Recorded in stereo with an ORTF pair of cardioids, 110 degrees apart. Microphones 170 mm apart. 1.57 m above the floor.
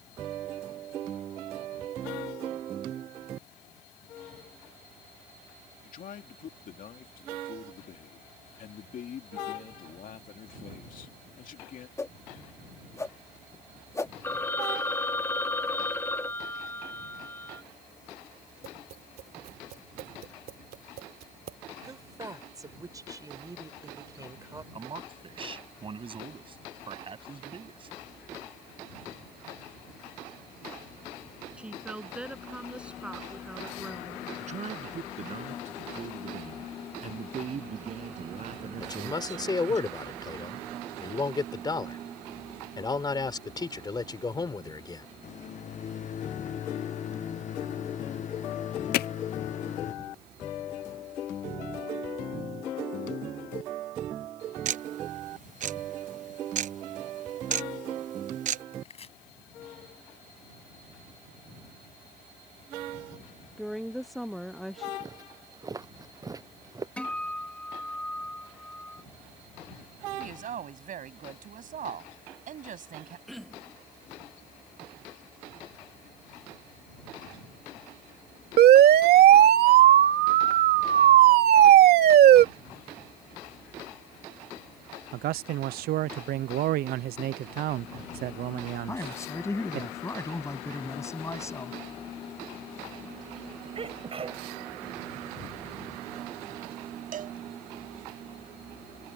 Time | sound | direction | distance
5.8 | a man speaking | 55° left | ?
12.0 | a whoosh | 15° left | ?
14.2 | a phone ringing | 15° left | ?
18.6 | tapping | 65° right | ?
21.8 | a woman speaking | 20° right | ?
24.7 | a man speaking | 30° right | ?
31.6 | a woman speaking | 5° right | ?
34.4 | a man speaking | 45° right | ?
38.8 | a man speaking | 25° left | ?
45.2 | a microwave | 45° left | ?
48.9 | hammering | 70° left | ?
54.6 | ticking | 50° right | ?
58.9 | chopping | 35° left | ?
63.6 | a woman speaking | straight ahead | ?
65.0 | footsteps | 20° right | ?
67.0 | a guitar | 5° left | ?
70.2 | a woman speaking | 50° right | ?
73.3 | throat clearing | straight ahead | ?
78.6 | a siren | 65° right | ?
85.1 | a man speaking | 65° right | ?
88.9 | a man speaking | 15° left | ?
93.8 | a sneeze | 35° right | ?
97.1 | a cowbell | 60° right | ?